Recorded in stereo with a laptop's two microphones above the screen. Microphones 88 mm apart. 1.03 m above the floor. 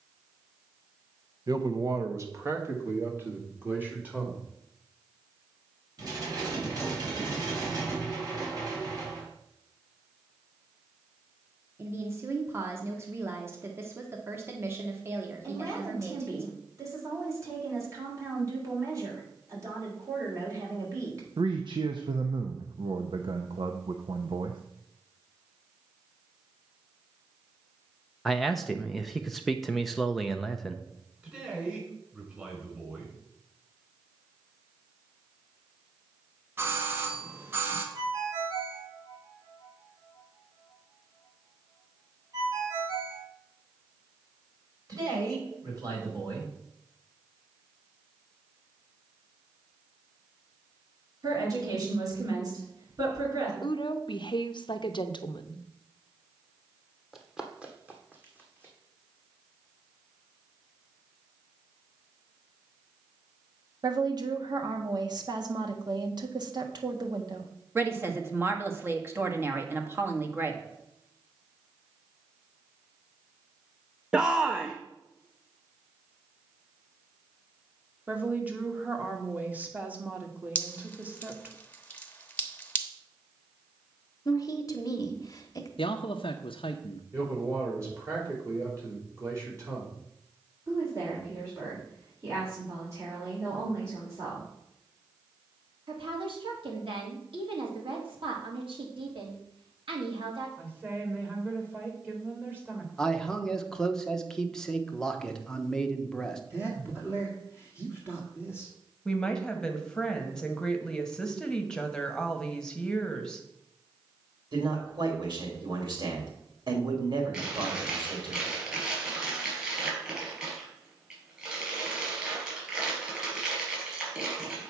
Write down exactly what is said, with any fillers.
The open water was practically up to the glacier tongue. In the ensuing pause, Noakes realized that this was the first admission of failure he and had ever made to his... This is always taken as compound duple measure, a dotted quarter note having a beat. Three cheers for the moon, roared the gun club with one voice. I asked him if he could speak to me slowly in Latin. Today, replied the boy. Today, replied the boy. Her education was commenced, but progressed. Uno behaves like a gentleman. Beverly drew her arm away spasmodically and took a step toward the window. Reddy says it's marvelously extraordinary and appallingly great. Die! Beverly drew her arm away spasmodically and took a step toward... No heed to me. It... The awful effect was heightened. The open water was practically up to the glacier tongue. Who is there in Petersburg? He asked involuntarily, though only to himself. Her pallor struck him then, even as the red spot on her cheek deepened, and he held out... I say, and they hunger to fight, give them their stomachs. I hung as close as keepsake locket on maiden breast. Dad, Butler, you stop this. We might have been friends and greatly assisted each other all these years. Did not quite wish it, you understand, and would never have bothered so to me.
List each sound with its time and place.
1.5 s a man speaking: 45° right (ahead or behind), 0.9 m; by 4.4 s 20° right (ahead or behind), 3 m
6.0 s dishes clattering: 45° right (ahead or behind), 4 m
11.8 s a woman speaking: 30° right (ahead or behind), 1.0 m
15.4 s a woman speaking: 40° right (ahead or behind), 4 m
21.4 s a man speaking: 60° right (ahead or behind), 0.7 m
28.2 s a man speaking: centre (ahead or behind), 0.5 m
31.2 s a man speaking: 15° right (ahead or behind), 4.5 m
36.6 s a doorbell: 25° right (ahead or behind), 1.4 m
38.0 s a ringtone: 45° right (ahead or behind), 4.5 m
44.9 s a man speaking: 45° right (ahead or behind), 4.5 m
51.2 s a woman speaking: 50° right (ahead or behind), 3 m
53.6 s a woman speaking: 60° left (ahead or behind), 0.7 m
57.1 s running footsteps: centre (ahead or behind), 1.5 m; by 58.7 s 25° right (ahead or behind), 3 m
63.8 s a woman speaking: 55° right (ahead or behind), 1.5 m
67.8 s a woman speaking: 25° right (ahead or behind), 1.5 m
74.1 s a shout: 10° right (ahead or behind), 0.7 m
78.1 s a woman speaking: 20° right (ahead or behind), 1.8 m
80.5 s dripping: 15° left (ahead or behind), 1.1 m
84.2 s a woman speaking: 40° left (ahead or behind), 1.0 m
85.8 s a man speaking: 75° left (ahead or behind), 0.6 m
87.1 s a man speaking: 35° right (ahead or behind), 4.5 m
90.7 s a woman speaking: 35° right (ahead or behind), 3 m
95.9 s a woman speaking: 75° right (ahead or behind), 2.5 m
100.6 s a woman speaking: 20° right (ahead or behind), 3.5 m
103.0 s a man speaking: 5° left (ahead or behind), 1.1 m
106.5 s a man speaking: 20° right (ahead or behind), 1.6 m
109.0 s a woman speaking: 10° left (ahead or behind), 1.5 m
114.5 s a man speaking: 60° right (ahead or behind), 2.5 m
117.3 s chewing: 15° right (ahead or behind), 4.5 m